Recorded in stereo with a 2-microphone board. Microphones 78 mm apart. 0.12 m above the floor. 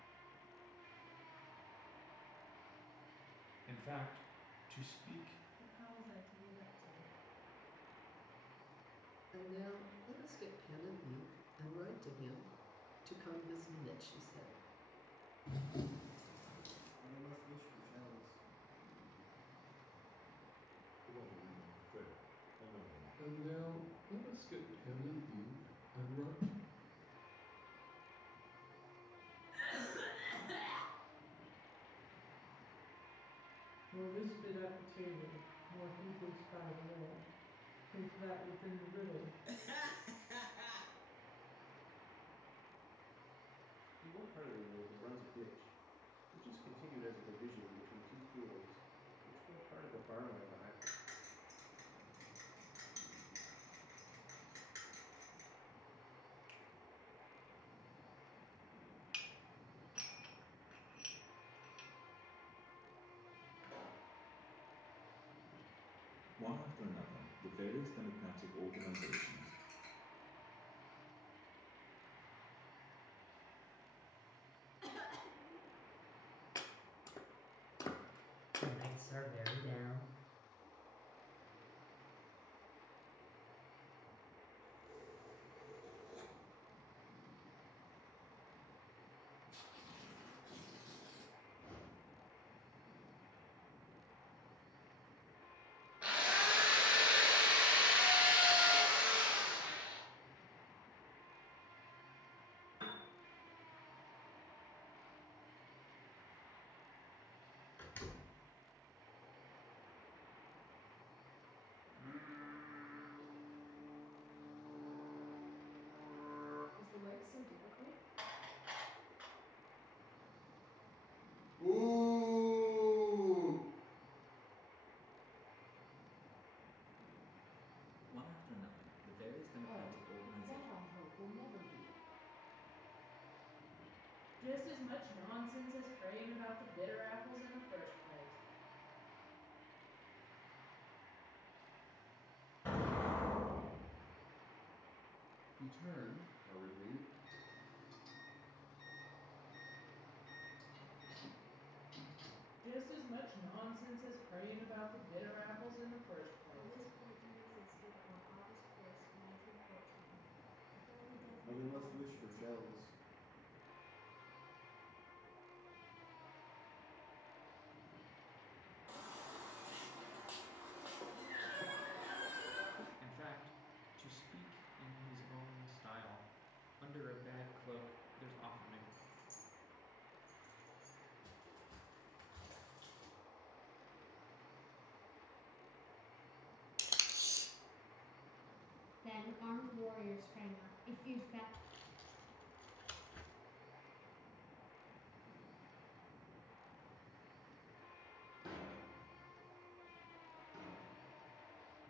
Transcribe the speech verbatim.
In fact, to speak. But how was I to be elected? And now let us get pen and ink and write to him to come this minute, she said. Men det måste nicht gefällt. And now let us get pen and ink and write. Will this be like a table, more heedless by the wall, think that within the riddle? What part of the road that runs a ditch, which is contiguous as a division between two fields, which form part of the farmland behind it. One after another, the various democratic organizations The lights are very down. Is the work so difficult? Ooh! One after another, the various democratic oh, organizations. That I hope will never be. Just as much nonsense as praying about the bitter apples in the first place. He turned hurriedly. Just as much nonsense as praying about the bitter apples in the first place. All this poetry existed on August first, nineteen fourteen. Apparently Desmond Men det måste nicht försäljs. In fact, to speak in his own style, under a bad cloak, there's often a Then armed warriors sprang up, a fierce battle.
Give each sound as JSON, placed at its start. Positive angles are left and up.
{"t": 3.7, "sound": "a man speaking", "side_deg": -10, "distance_m": 2.0}
{"t": 5.6, "sound": "a woman speaking", "side_deg": -25, "distance_m": 1.5}
{"t": 9.3, "sound": "a woman speaking", "side_deg": 5, "distance_m": 1.3}
{"t": 15.5, "sound": "running footsteps", "side_deg": 65, "distance_m": 0.6}
{"t": 17.0, "sound": "a man speaking", "side_deg": -50, "distance_m": 3.5}
{"t": 21.1, "sound": "a man speaking", "side_deg": -30, "distance_m": 2.5}
{"t": 23.2, "sound": "a woman speaking", "side_deg": -20, "distance_m": 2.0}
{"t": 26.4, "sound": "a whoosh", "side_deg": -15, "distance_m": 1.5}
{"t": 29.5, "sound": "a cough", "side_deg": -5, "distance_m": 2.0}
{"t": 33.9, "sound": "a woman speaking", "side_deg": 30, "distance_m": 1.4}
{"t": 39.5, "sound": "laughter", "side_deg": -30, "distance_m": 1.5}
{"t": 44.0, "sound": "a man speaking", "side_deg": -35, "distance_m": 2.5}
{"t": 50.8, "sound": "a bell", "side_deg": -45, "distance_m": 2.5}
{"t": 56.5, "sound": "a finger snap", "side_deg": -20, "distance_m": 1.2}
{"t": 59.1, "sound": "dishes clattering", "side_deg": -15, "distance_m": 0.8}
{"t": 63.6, "sound": "a pop", "side_deg": -25, "distance_m": 2.0}
{"t": 66.4, "sound": "a man speaking", "side_deg": -50, "distance_m": 2.5}
{"t": 68.7, "sound": "a rattle", "side_deg": 5, "distance_m": 3.0}
{"t": 74.8, "sound": "a cough", "side_deg": 0, "distance_m": 1.4}
{"t": 76.5, "sound": "chopping", "side_deg": 45, "distance_m": 0.8}
{"t": 78.6, "sound": "a man speaking", "side_deg": 25, "distance_m": 1.1}
{"t": 84.6, "sound": "keys jangling", "side_deg": -10, "distance_m": 1.9}
{"t": 89.5, "sound": "tearing paper", "side_deg": -30, "distance_m": 3.0}
{"t": 91.5, "sound": "a whoosh", "side_deg": 15, "distance_m": 2.5}
{"t": 96.0, "sound": "a drill", "side_deg": -20, "distance_m": 1.3}
{"t": 102.8, "sound": "a piano", "side_deg": -75, "distance_m": 2.0}
{"t": 107.8, "sound": "a door slam", "side_deg": 25, "distance_m": 0.9}
{"t": 111.9, "sound": "singing", "side_deg": -20, "distance_m": 1.5}
{"t": 116.8, "sound": "a woman speaking", "side_deg": 5, "distance_m": 3.5}
{"t": 118.2, "sound": "dishes clattering", "side_deg": -15, "distance_m": 1.2}
{"t": 121.6, "sound": "a shout", "side_deg": 15, "distance_m": 3.0}
{"t": 128.1, "sound": "a man speaking", "side_deg": -20, "distance_m": 1.1}
{"t": 129.7, "sound": "a woman speaking", "side_deg": -65, "distance_m": 3.0}
{"t": 134.4, "sound": "a woman speaking", "side_deg": -30, "distance_m": 1.8}
{"t": 142.7, "sound": "an explosion", "side_deg": 25, "distance_m": 1.9}
{"t": 145.6, "sound": "a man speaking", "side_deg": 10, "distance_m": 1.8}
{"t": 147.1, "sound": "a microwave", "side_deg": 5, "distance_m": 2.5}
{"t": 152.6, "sound": "a woman speaking", "side_deg": -50, "distance_m": 2.5}
{"t": 156.6, "sound": "a woman speaking", "side_deg": 35, "distance_m": 3.5}
{"t": 161.5, "sound": "a man speaking", "side_deg": -55, "distance_m": 3.0}
{"t": 168.9, "sound": "a baby crying", "side_deg": -25, "distance_m": 1.2}
{"t": 173.0, "sound": "a man speaking", "side_deg": -10, "distance_m": 1.4}
{"t": 178.9, "sound": "keys jangling", "side_deg": 30, "distance_m": 0.9}
{"t": 181.2, "sound": "a crack", "side_deg": -80, "distance_m": 3.5}
{"t": 186.8, "sound": "tape being pulled", "side_deg": -45, "distance_m": 0.5}
{"t": 189.0, "sound": "a woman speaking", "side_deg": -5, "distance_m": 3.0}
{"t": 191.5, "sound": "sawing", "side_deg": 20, "distance_m": 0.7}
{"t": 198.4, "sound": "dishes clattering", "side_deg": -65, "distance_m": 2.5}
{"t": 200.5, "sound": "dishes clattering", "side_deg": -60, "distance_m": 2.0}